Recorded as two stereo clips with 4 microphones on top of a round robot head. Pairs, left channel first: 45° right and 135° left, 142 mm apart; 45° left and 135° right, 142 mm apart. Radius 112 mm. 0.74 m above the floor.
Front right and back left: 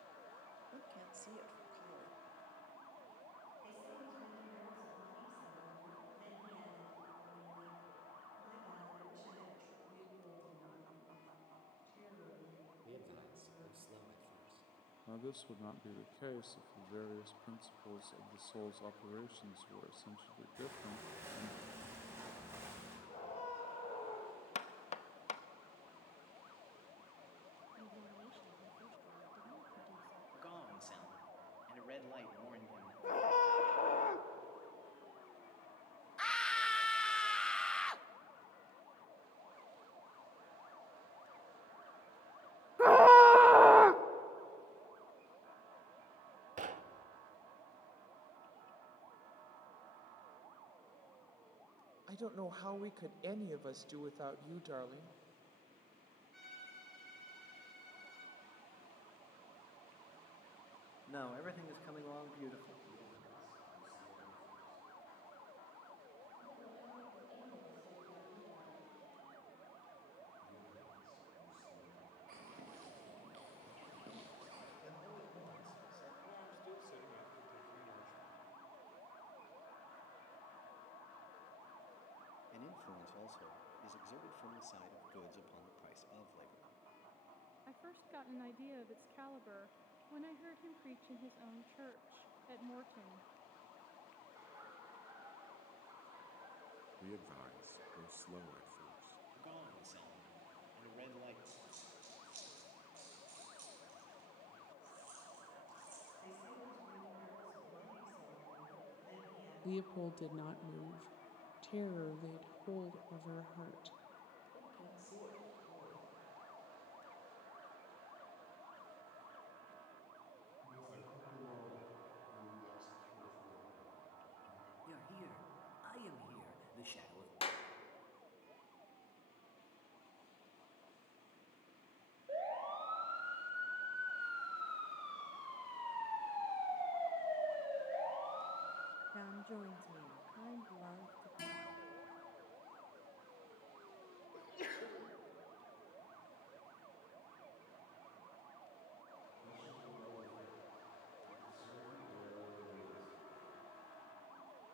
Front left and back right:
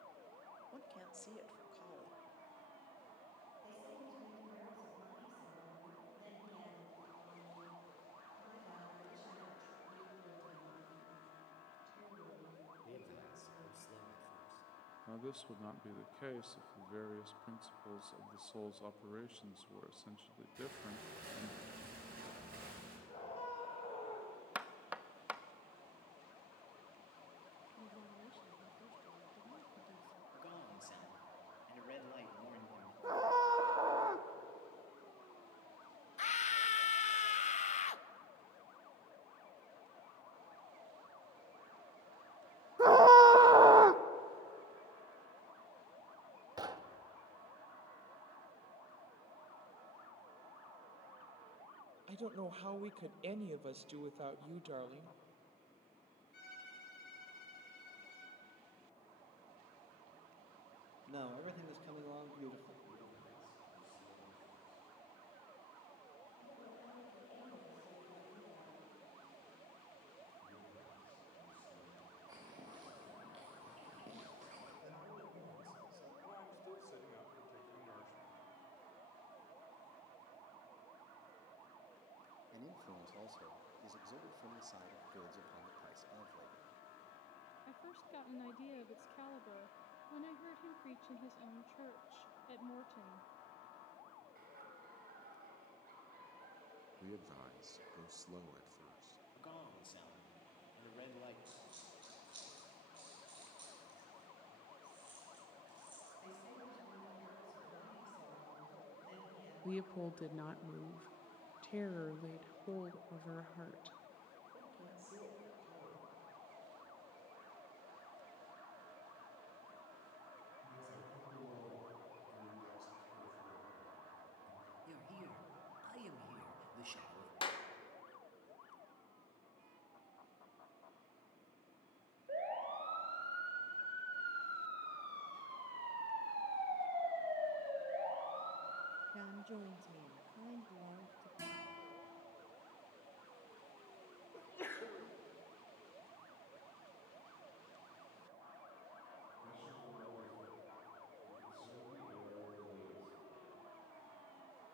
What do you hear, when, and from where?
0.7 s a woman speaking: 130° left, 1.2 m
3.6 s a woman speaking: 160° left, 4.5 m
9.9 s a woman speaking: 125° right, 6 m
12.8 s a man speaking: 85° left, 2 m
15.1 s a man speaking: 55° right, 0.5 m
20.6 s breathing: 155° right, 4 m
23.1 s a scream: 5° right, 4.5 m
24.6 s knocking: 55° right, 0.9 m
27.7 s a woman speaking: 95° left, 1.4 m
30.3 s a man speaking: 35° left, 2.0 m
33.0 s a scream: 70° right, 1.4 m
36.2 s a scream: 35° left, 0.6 m
42.8 s a scream: 155° right, 0.7 m
46.6 s knocking: 165° left, 0.6 m
52.1 s a woman speaking: 170° right, 0.7 m
56.3 s a violin: 40° left, 7 m
61.1 s a man speaking: 120° right, 1.4 m
62.8 s a man speaking: 70° left, 10 m
66.3 s a woman speaking: 10° left, 4.5 m
70.4 s a man speaking: 35° right, 8 m
72.3 s footsteps: 160° left, 5.5 m; by 74.7 s 170° right, 6 m
74.8 s a man speaking: 130° right, 3.5 m
76.2 s a man speaking: 25° right, 2.5 m
82.5 s a man speaking: 75° right, 0.9 m
87.7 s a woman speaking: 60° left, 0.6 m
94.3 s laughter: 155° right, 4 m
97.0 s a man speaking: 165° right, 0.6 m
99.3 s a man speaking: 100° left, 1.8 m
101.5 s a dropped coin: 165° left, 7 m
106.2 s a woman speaking: 25° left, 7.5 m
109.6 s a woman speaking: 30° right, 0.6 m
114.5 s a woman speaking: 85° right, 2.5 m
120.6 s a man speaking: 50° left, 5.5 m
124.9 s a man speaking: 120° right, 1.5 m
127.4 s a clap: 5° right, 1.5 m
132.3 s a siren: 170° right, 3 m; by 139.0 s 110° right, 8 m
139.1 s a woman speaking: 120° right, 0.7 m
141.4 s a guitar: 65° right, 8 m
144.3 s a sneeze: 30° right, 2.5 m
149.3 s a man speaking: 35° right, 7 m